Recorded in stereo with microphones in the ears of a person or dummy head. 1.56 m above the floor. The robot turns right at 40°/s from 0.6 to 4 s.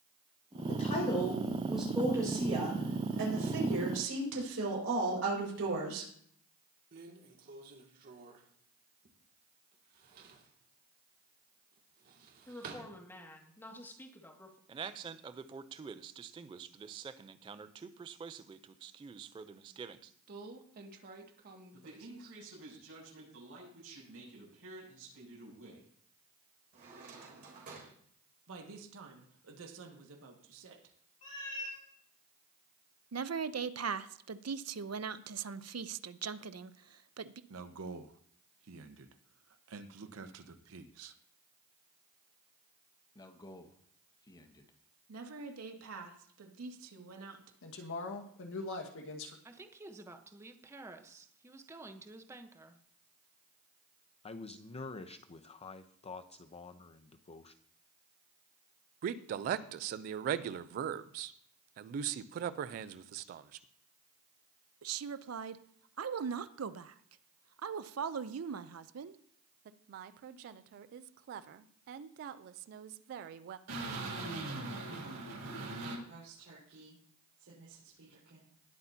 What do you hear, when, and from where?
0.7 s a woman speaking: 140° left, 6 m; by 6.1 s 90° right, 6 m
6.9 s a drawer: 55° right (ahead or behind), 2.5 m
12.5 s a woman speaking: 15° left (ahead or behind), 2 m
14.7 s a man speaking: 25° right (ahead or behind), 0.7 m
20.3 s a woman speaking: 55° right (ahead or behind), 2 m
21.7 s a man speaking: 70° right (ahead or behind), 7.5 m
26.7 s a drawer: 45° right (ahead or behind), 3 m
28.5 s a woman speaking: 75° right (ahead or behind), 1.9 m
31.2 s a cat meowing: 40° left (ahead or behind), 3 m
33.1 s a woman speaking: 80° right, 0.8 m
37.5 s a man speaking: 75° right (ahead or behind), 1.2 m
43.1 s a man speaking: 25° left (ahead or behind), 1.6 m
45.1 s a woman speaking: 85° right, 2.5 m
47.6 s a woman speaking: 70° left (ahead or behind), 1.8 m
49.5 s a woman speaking: 10° right (ahead or behind), 1.1 m
54.2 s a man speaking: 30° left (ahead or behind), 0.9 m
59.0 s a man speaking: 45° right (ahead or behind), 0.5 m
64.8 s a woman speaking: 80° right, 0.7 m
69.7 s a woman speaking: 50° right (ahead or behind), 0.6 m
73.7 s a drill: 85° right, 7.5 m
76.1 s a woman speaking: 75° right (ahead or behind), 5 m